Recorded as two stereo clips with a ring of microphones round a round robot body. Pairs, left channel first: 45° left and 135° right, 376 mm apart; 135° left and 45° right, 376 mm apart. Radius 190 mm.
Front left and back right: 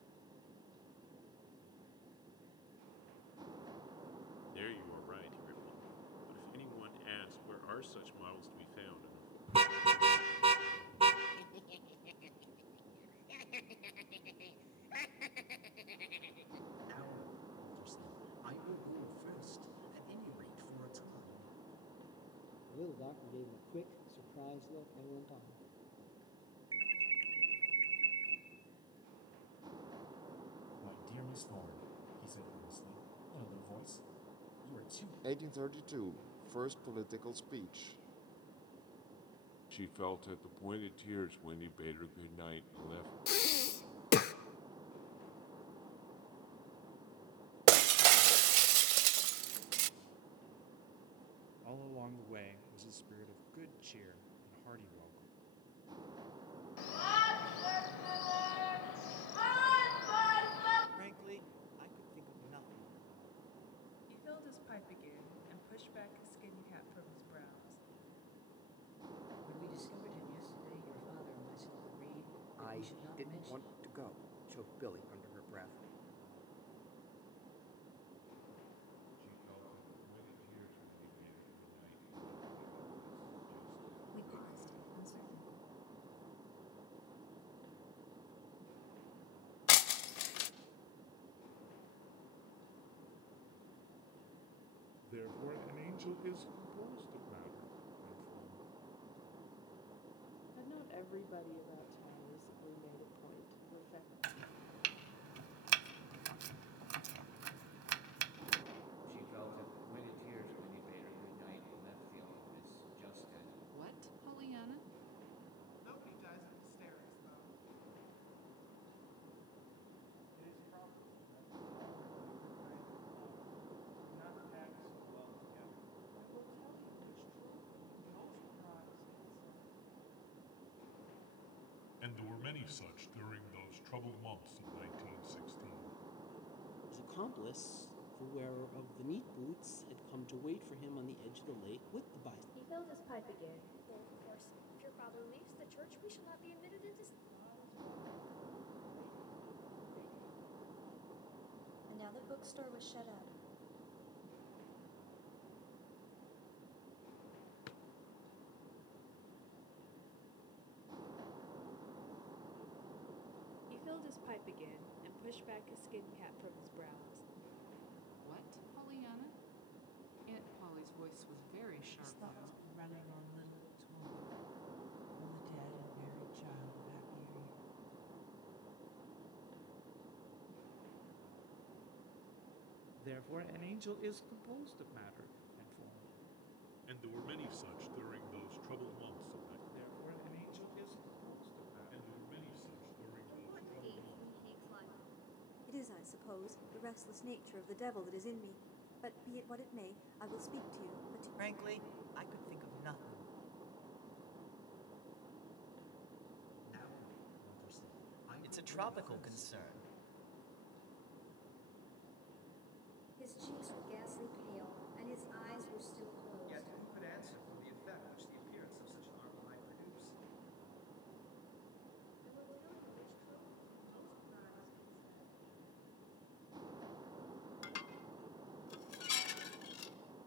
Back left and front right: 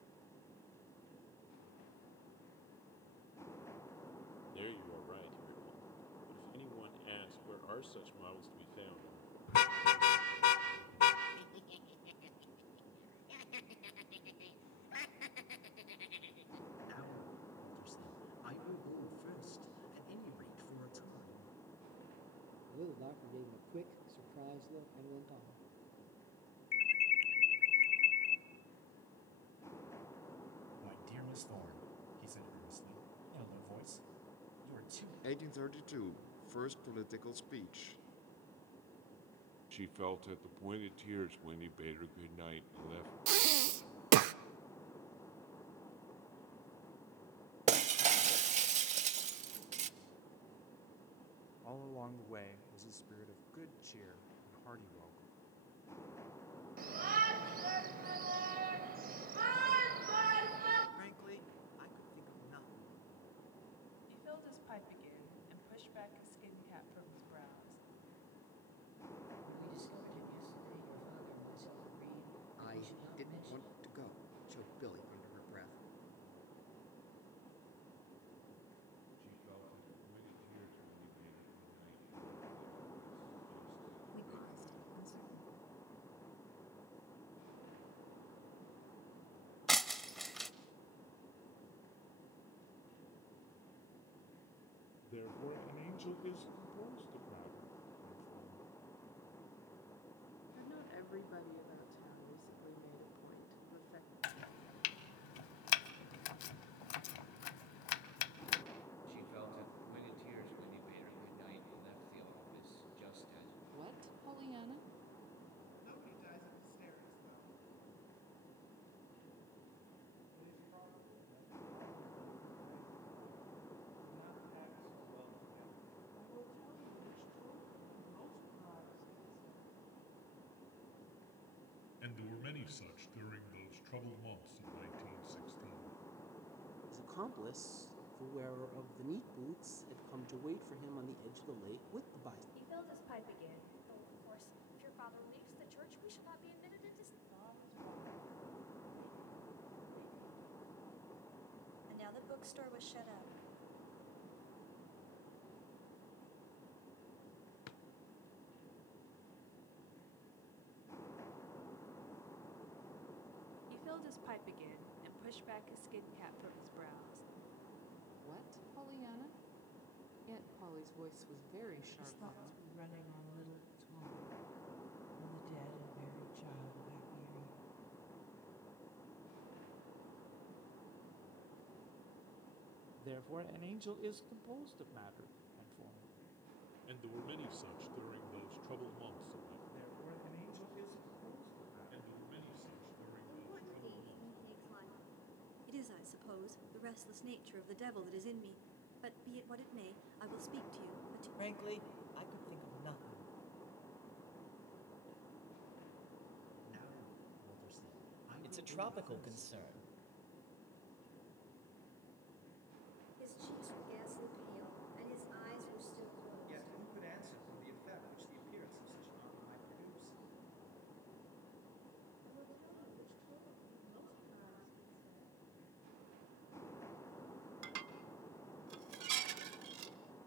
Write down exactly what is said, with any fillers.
There you are right, Griffin. If anyone asks where are such models to be found, Now, Alderson, I will go first, at any rate for a time. The little doctor gave him a quick, surprised look and went on. My dear Miss Thorne, he said earnestly, in a low voice, you are too... eighteen thirty-two, first political speech. She felt at the point of tears when he bade her good night and left. All along the way was a spirit of good cheer and hearty welcome. Frankly, I could think of nothing. He filled his pipe again and pushed back his skin cap from his brows. When we discovered him yesterday, your father and myself agreed that I we should not didn't mention want to go, choked Billy under her breath. She felt at the point of tears when he bade her good night. We paused, uncertain. Therefore, an angel is composed of matter. Had not everybody about town recently made a point to perfect? She felt at the point of tears when he bade her good night and left the office, just as... What, Pollyanna? Nobody dies upstairs, though. And there were many such during those troubled months of nineteen sixteen. His accomplice, the wearer of the neat boots, had come to wait for him on the edge of the lake with the Bible. He filled his pipe again. Though, of course, if your father leaves the church, we should not be admitted into... And now the bookstore was shut up. His pipe again and pushed back his skin cap from his brows. What, Pollyanna? Aunt Polly's voice was very sharp. His thoughts were running on little Tom, the dead and buried child of that Mary. Therefore, an angel is composed of matter and form. And there were many such during those troubled months of life. Therefore, an angel is composed of matter. And there were many such during those what troubled months. It is, I suppose, the restless nature of the devil that is in me. But be it what it may, I will speak to you. But to Frankly, I could think of nothing. Now, Alderson, it's a tropical concern. His cheeks were ghastly pale, and his eyes were still closed. Yet who could answer for the effect which the appearance of such an eye produced?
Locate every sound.
4.5 s a man speaking: 65° left, 0.9 m
9.5 s a car horn: 150° left, 3 m
11.4 s laughter: 100° left, 0.8 m
16.8 s a man speaking: 175° right, 6 m
22.7 s a man speaking: 5° right, 1.1 m
26.7 s an alarm: 150° left, 0.6 m
30.8 s a man speaking: 30° right, 3.5 m
35.2 s a man speaking: 155° left, 0.9 m
39.7 s a man speaking: 10° right, 0.7 m
43.3 s breathing: 20° right, 0.5 m
47.7 s breaking glass: 120° right, 0.6 m
51.6 s a man speaking: 155° right, 0.8 m
56.8 s a shout: 20° left, 1.9 m
61.0 s a man speaking: 165° left, 1.0 m
64.1 s a woman speaking: 105° left, 3 m
69.5 s a man speaking: 45° right, 9 m
72.6 s a man speaking: 145° left, 1.5 m
79.2 s a man speaking: 110° right, 6 m
84.1 s a woman speaking: 85° left, 5 m
89.7 s breaking glass: 45° left, 0.9 m
95.0 s a man speaking: 170° right, 1.1 m
100.5 s a woman speaking: 105° left, 1.0 m
104.2 s chopping: 170° left, 0.7 m
109.1 s a man speaking: 50° right, 9.5 m
113.7 s a woman speaking: 115° right, 1.1 m
115.8 s a woman speaking: 65° left, 4.5 m
120.3 s a man speaking: 120° right, 3.5 m
126.2 s a woman speaking: 140° right, 3 m
132.0 s a man speaking: 70° left, 2.5 m
136.9 s a woman speaking: 20° left, 1.0 m
142.6 s a woman speaking: 125° left, 2 m
143.9 s a woman speaking: 115° left, 1.8 m
147.2 s a woman speaking: 75° right, 3 m
151.9 s a woman speaking: 55° right, 2.5 m
157.7 s a drawer: 90° left, 0.5 m
163.7 s a woman speaking: 70° right, 1.2 m
168.2 s a woman speaking: 125° right, 1.6 m
172.0 s a woman speaking: 140° right, 5 m
183.0 s a man speaking: 110° right, 0.8 m
186.9 s a man speaking: 110° right, 1.4 m
189.7 s a man speaking: 50° left, 6 m
191.9 s a man speaking: 20° right, 8 m
193.3 s a woman speaking: 140° right, 5 m
195.7 s a woman speaking: 30° right, 1.3 m
201.4 s a man speaking: 150° right, 1.6 m
206.6 s a man speaking: 25° left, 5 m
208.4 s a man speaking: 115° right, 1.7 m
213.2 s a woman speaking: 45° right, 8 m
216.5 s a man speaking: 25° left, 6 m
222.2 s a woman speaking: 115° right, 6 m
227.6 s dishes clattering: 5° right, 1.3 m